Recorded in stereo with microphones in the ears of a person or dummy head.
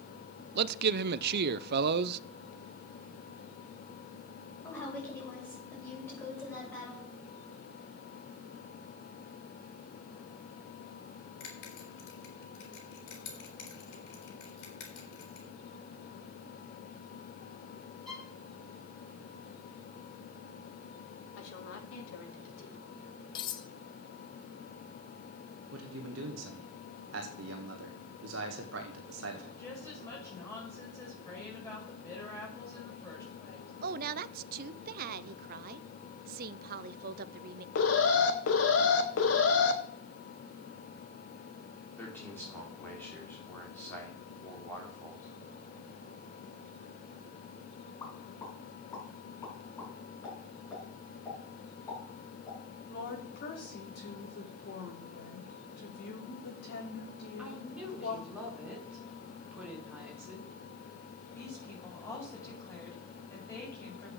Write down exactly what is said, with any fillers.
Let's give him a cheer, fellows. Oh, how wicked it was of you to go to that battle. I shall not enter into fatigue. What have you been doing, son? Asked the young lover, whose eyes had brightened at the sight of him. Just as much nonsense as praying about the bitter apples in the first place. Oh, now that's too bad, he cried, seeing Polly fold up the remix. Thirteen small glaciers were in sight, or waterfalls. Lord, proceed to the poor land to view the tender deer. I knew he'd love it, put in Hyacinth. These people also declared that they came from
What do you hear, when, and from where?
0.6 s a man speaking: 55° right (ahead or behind), 0.5 m
4.6 s a woman speaking: 15° left (ahead or behind), 6.5 m
11.4 s a bell: 80° left, 4 m
18.1 s a violin: 5° left (ahead or behind), 2.5 m
21.4 s a woman speaking: 80° left, 2.5 m
23.4 s cutlery clinking: 30° left (ahead or behind), 0.9 m
25.7 s a man speaking: 75° right (ahead or behind), 1.7 m
29.6 s a woman speaking: 20° left (ahead or behind), 5.5 m
33.8 s a woman speaking: 50° right (ahead or behind), 0.6 m
37.8 s an alarm: 75° left (ahead or behind), 1.3 m
42.0 s a man speaking: 15° left (ahead or behind), 3.5 m
48.0 s a pop: 20° left (ahead or behind), 5.5 m
52.9 s a woman speaking: 55° left (ahead or behind), 3 m
57.4 s a woman speaking: 5° right (ahead or behind), 4.5 m
61.4 s a woman speaking: 20° left (ahead or behind), 6.5 m